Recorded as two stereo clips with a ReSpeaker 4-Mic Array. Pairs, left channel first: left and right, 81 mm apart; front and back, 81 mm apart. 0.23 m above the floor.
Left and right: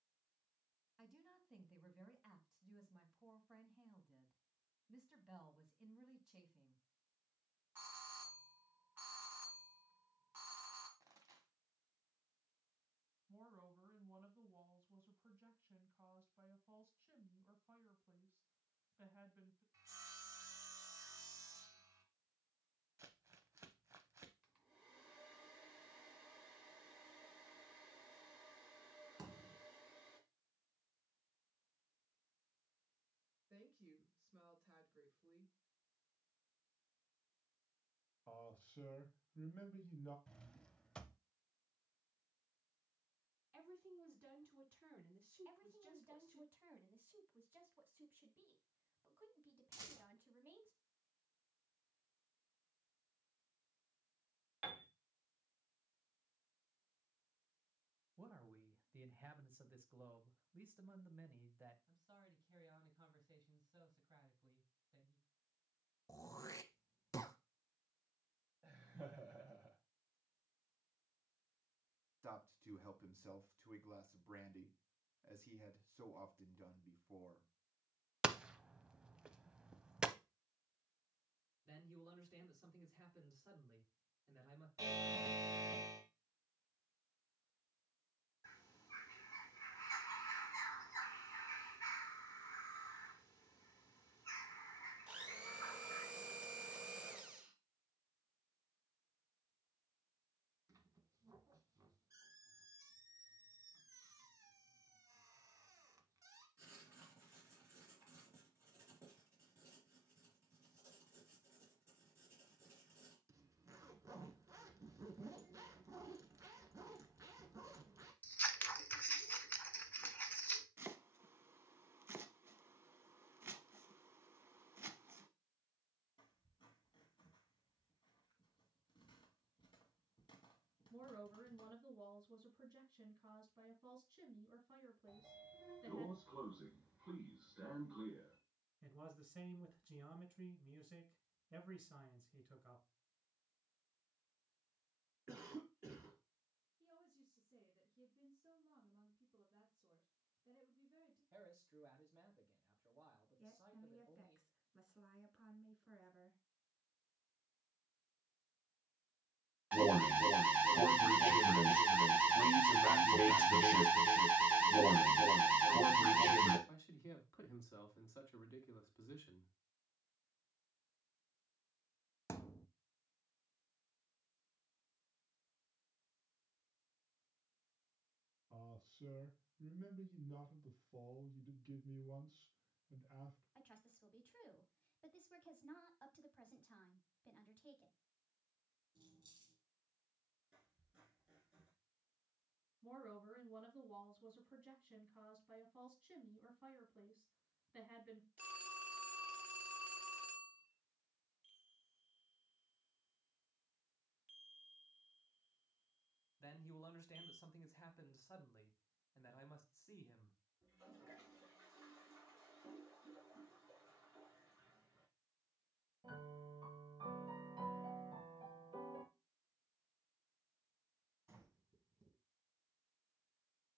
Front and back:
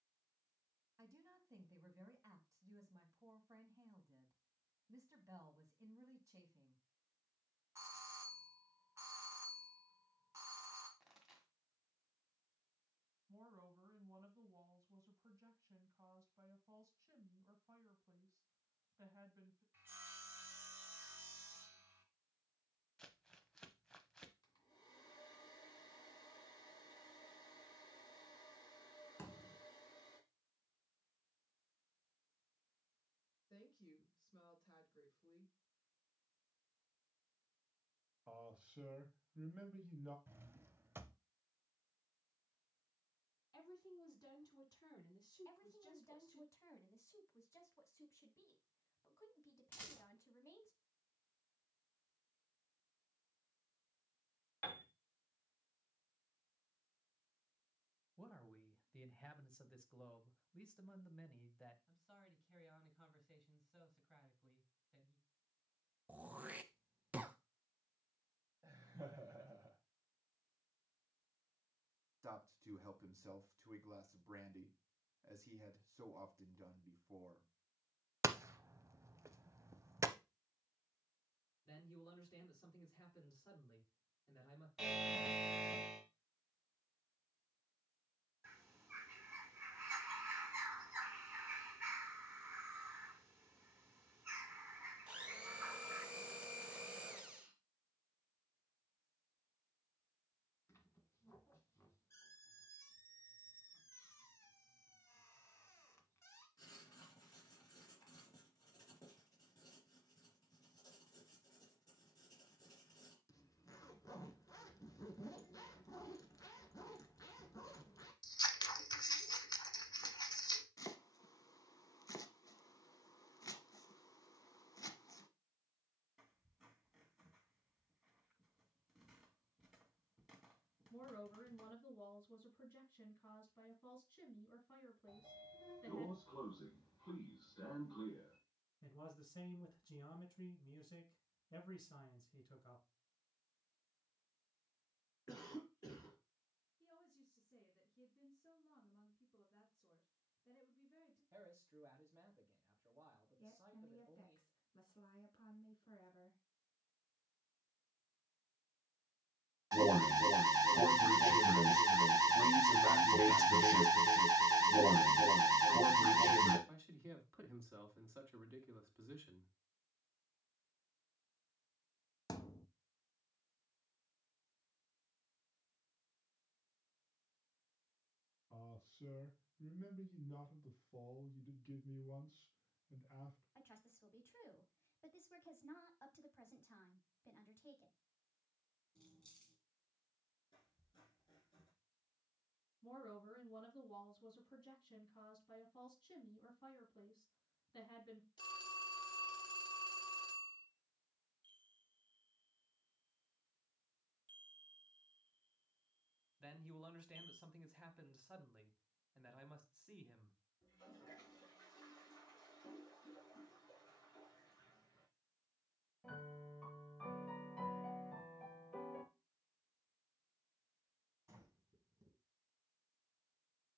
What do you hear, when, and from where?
1.0 s a woman speaking: 170° right, 1.8 m
7.8 s a doorbell: 145° right, 1.8 m
11.0 s a pop: 90° right, 1.8 m
13.3 s a woman speaking: 145° right, 1.9 m
19.7 s sawing: 125° right, 1.8 m
23.0 s crumpling: 75° right, 0.8 m
24.4 s a hair dryer: 20° right, 2.5 m
29.2 s a thud: 55° right, 1.2 m
33.5 s a woman speaking: 25° right, 3.5 m
38.3 s a man speaking: 125° left, 1.4 m
40.3 s a drawer: 160° left, 0.5 m
43.5 s a woman speaking: 30° right, 2.5 m
45.5 s a woman speaking: 35° right, 1.4 m
49.7 s a rattle: 65° right, 2.5 m
54.6 s a piano: 30° right, 1.7 m
58.2 s a man speaking: 65° right, 1.0 m
61.9 s a man speaking: 80° right, 2 m
66.1 s throat clearing: 115° left, 0.5 m
68.6 s laughter: 155° right, 1.1 m
72.2 s a man speaking: 140° right, 1.4 m
78.2 s hammering: 160° right, 0.6 m
81.7 s a man speaking: 40° right, 4 m
84.8 s a buzzer: 100° right, 1.2 m
88.4 s a bird: 125° left, 2 m
95.1 s a blender: 135° right, 1.2 m
100.7 s a squeak: 50° right, 1.2 m
106.6 s writing: 40° right, 2.5 m
113.3 s a zipper: 45° right, 1.1 m
118.2 s scissors: 25° left, 0.8 m
120.8 s chopping: 35° right, 0.6 m
126.2 s a squeak: 100° left, 1.5 m
130.9 s a woman speaking: 55° right, 4 m
135.1 s a sliding door: 20° right, 4 m
138.8 s a man speaking: 20° right, 2.5 m
145.3 s a cough: 40° right, 3.5 m
146.8 s a woman speaking: 55° right, 2.5 m
151.3 s a man speaking: 140° right, 1.6 m
153.4 s a woman speaking: 10° right, 2.5 m
159.7 s an alarm: 155° right, 1.0 m
166.7 s a man speaking: 130° left, 1.6 m
172.3 s a thud: 35° left, 0.5 m
178.5 s a man speaking: 55° right, 4 m
183.6 s a woman speaking: 35° left, 1.3 m
188.9 s keys jangling: 75° right, 2.5 m
190.5 s a squeak: 20° right, 3.5 m
192.8 s a woman speaking: 25° right, 4 m
198.4 s a phone ringing: 25° right, 2 m
201.4 s a chime: 175° right, 1.7 m
206.4 s a man speaking: 110° left, 1.4 m
210.6 s a toilet flushing: 40° right, 4 m
216.0 s a piano: 70° right, 2 m
221.3 s breathing: 140° right, 2 m